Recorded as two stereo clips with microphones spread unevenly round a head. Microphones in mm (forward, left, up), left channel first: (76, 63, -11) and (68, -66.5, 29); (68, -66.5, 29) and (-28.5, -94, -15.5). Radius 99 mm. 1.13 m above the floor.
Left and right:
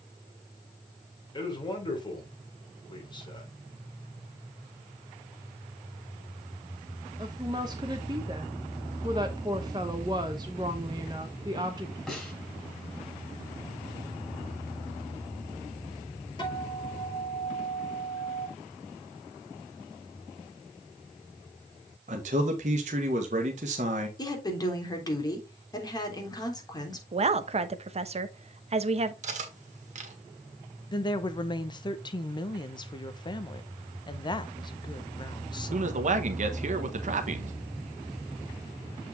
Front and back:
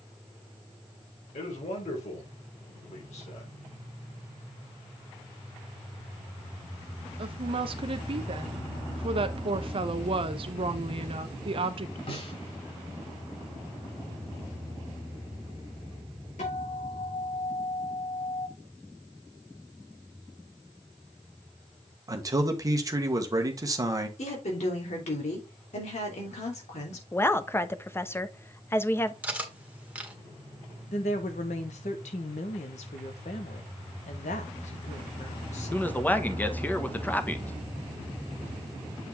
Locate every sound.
1.3 s a man speaking: 35° left, 3.5 m
7.2 s a woman speaking: 165° right, 0.7 m
12.1 s a snare drum: straight ahead, 5 m
16.4 s a guitar: 35° left, 4.5 m
22.1 s a man speaking: 145° right, 1.3 m
24.2 s a woman speaking: 30° left, 3.5 m
27.1 s a woman speaking: 55° right, 1.0 m
29.2 s cutlery clinking: 85° right, 1.8 m
30.9 s a woman speaking: 55° left, 1.1 m
35.7 s a man speaking: 65° right, 1.1 m